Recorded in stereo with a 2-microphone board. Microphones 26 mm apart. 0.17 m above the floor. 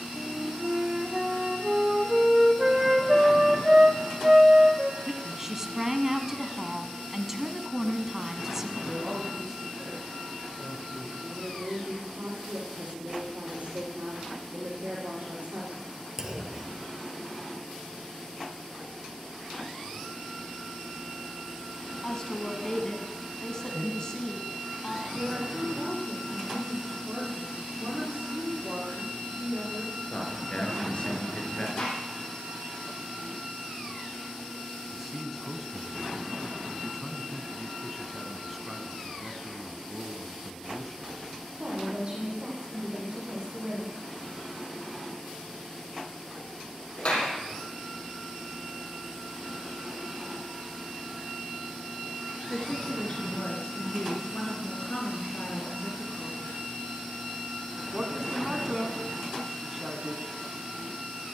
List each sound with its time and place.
0.2 s a flute: 15° right (ahead or behind), 1.4 m
5.0 s a woman speaking: 15° right (ahead or behind), 1.2 m
8.8 s a man speaking: 20° right (ahead or behind), 8 m
11.2 s a woman speaking: 70° right (ahead or behind), 7 m
16.2 s a clunk: 20° right (ahead or behind), 1.1 m
22.0 s a woman speaking: 25° left (ahead or behind), 1.1 m
25.1 s a woman speaking: 40° right (ahead or behind), 8 m
30.1 s a man speaking: 45° left (ahead or behind), 3 m
31.8 s a gunshot: 70° left (ahead or behind), 8.5 m
34.9 s a man speaking: centre (ahead or behind), 1.0 m
41.5 s a woman speaking: 35° right (ahead or behind), 6.5 m
47.0 s a clap: 55° left (ahead or behind), 3.5 m
52.5 s a woman speaking: 45° left (ahead or behind), 2.5 m
57.9 s a woman speaking: 20° right (ahead or behind), 1.5 m